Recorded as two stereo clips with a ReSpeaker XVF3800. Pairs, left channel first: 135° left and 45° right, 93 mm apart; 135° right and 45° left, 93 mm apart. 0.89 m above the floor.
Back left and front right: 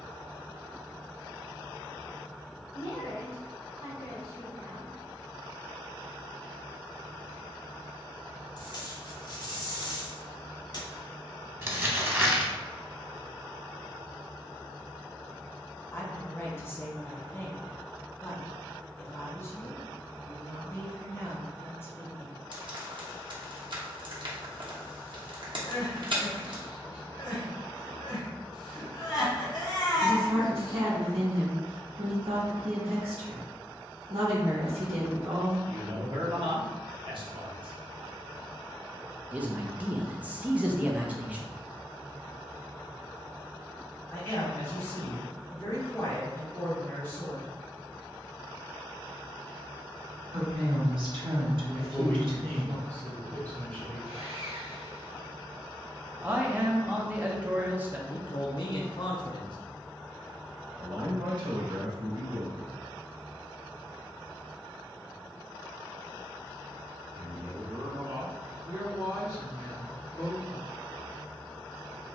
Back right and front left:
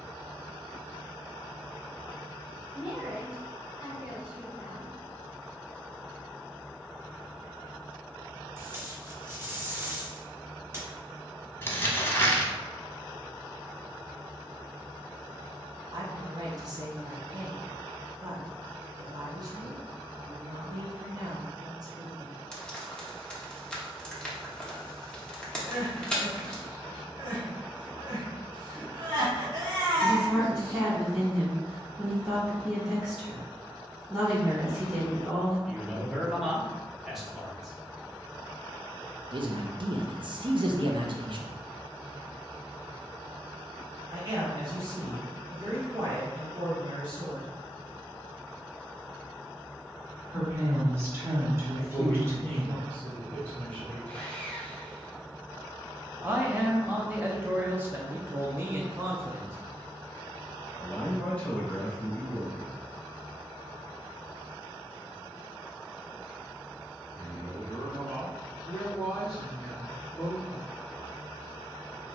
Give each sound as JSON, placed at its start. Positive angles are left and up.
{"t": 2.7, "sound": "a woman speaking", "azimuth_deg": 125, "distance_m": 1.7}
{"t": 8.6, "sound": "tape being pulled", "azimuth_deg": 105, "distance_m": 1.2}
{"t": 11.6, "sound": "crumpling", "azimuth_deg": -90, "distance_m": 0.8}
{"t": 15.9, "sound": "a woman speaking", "azimuth_deg": 75, "distance_m": 0.8}
{"t": 22.5, "sound": "frying", "azimuth_deg": -55, "distance_m": 0.9}
{"t": 25.6, "sound": "crying", "azimuth_deg": 90, "distance_m": 1.1}
{"t": 30.0, "sound": "a woman speaking", "azimuth_deg": -25, "distance_m": 1.1}
{"t": 35.7, "sound": "a man speaking", "azimuth_deg": -40, "distance_m": 1.0}
{"t": 39.3, "sound": "a man speaking", "azimuth_deg": 25, "distance_m": 0.6}
{"t": 44.1, "sound": "a man speaking", "azimuth_deg": 70, "distance_m": 1.9}
{"t": 50.3, "sound": "a woman speaking", "azimuth_deg": -15, "distance_m": 1.5}
{"t": 51.7, "sound": "a man speaking", "azimuth_deg": 180, "distance_m": 1.0}
{"t": 54.1, "sound": "sawing", "azimuth_deg": -60, "distance_m": 1.2}
{"t": 56.2, "sound": "a man speaking", "azimuth_deg": 0, "distance_m": 0.7}
{"t": 58.1, "sound": "a man speaking", "azimuth_deg": 110, "distance_m": 0.6}
{"t": 60.8, "sound": "a man speaking", "azimuth_deg": -60, "distance_m": 1.3}
{"t": 67.1, "sound": "a man speaking", "azimuth_deg": -35, "distance_m": 1.5}
{"t": 68.6, "sound": "a woman speaking", "azimuth_deg": 95, "distance_m": 1.6}